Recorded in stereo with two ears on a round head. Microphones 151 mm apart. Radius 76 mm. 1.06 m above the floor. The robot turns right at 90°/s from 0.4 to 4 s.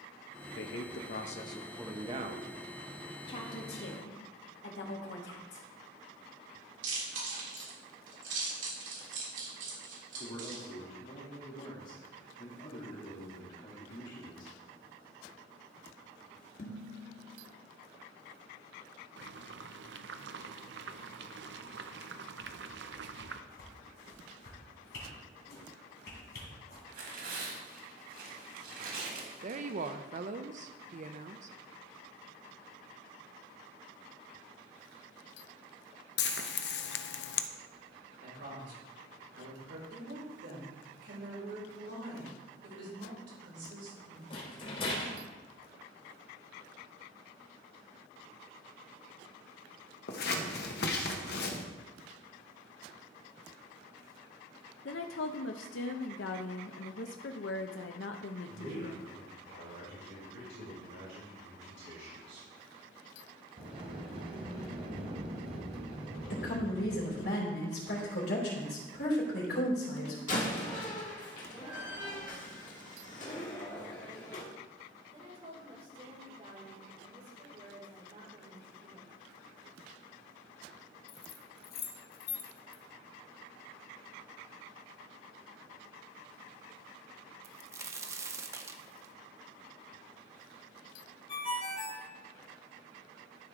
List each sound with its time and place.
0.6 s a man speaking: 70° left, 0.7 m; by 2.5 s 115° right, 0.7 m
3.3 s a woman speaking: 30° left (ahead or behind), 1.8 m; by 5.7 s 75° left (ahead or behind), 1.8 m
6.8 s chewing: 75° right (ahead or behind), 3.5 m
10.2 s a man speaking: 45° left (ahead or behind), 3 m
16.6 s dishes clattering: 55° left (ahead or behind), 1.4 m
19.2 s boiling: 70° right (ahead or behind), 0.5 m
22.4 s a whoosh: 65° left (ahead or behind), 2.5 m
26.9 s tearing paper: 55° right (ahead or behind), 2.0 m
29.4 s a woman speaking: 45° right (ahead or behind), 0.5 m
36.2 s frying: 65° left (ahead or behind), 0.5 m
38.2 s a man speaking: 80° right, 4 m
39.9 s a woman speaking: 75° right (ahead or behind), 4 m
44.3 s a rattle: 35° left (ahead or behind), 3 m
50.1 s scissors: 65° left (ahead or behind), 1.2 m
54.9 s a woman speaking: 80° left, 0.5 m
58.5 s a man speaking: 80° right, 4 m
63.6 s a sliding door: 40° right (ahead or behind), 1.6 m
66.3 s a woman speaking: 65° left (ahead or behind), 4 m
70.3 s a door slam: 45° left (ahead or behind), 1.9 m
75.1 s a woman speaking: 35° right (ahead or behind), 3.5 m
81.1 s keys jangling: 60° left (ahead or behind), 1.1 m
87.4 s a crack: 15° right (ahead or behind), 0.6 m
91.3 s a ringtone: 30° left (ahead or behind), 1.3 m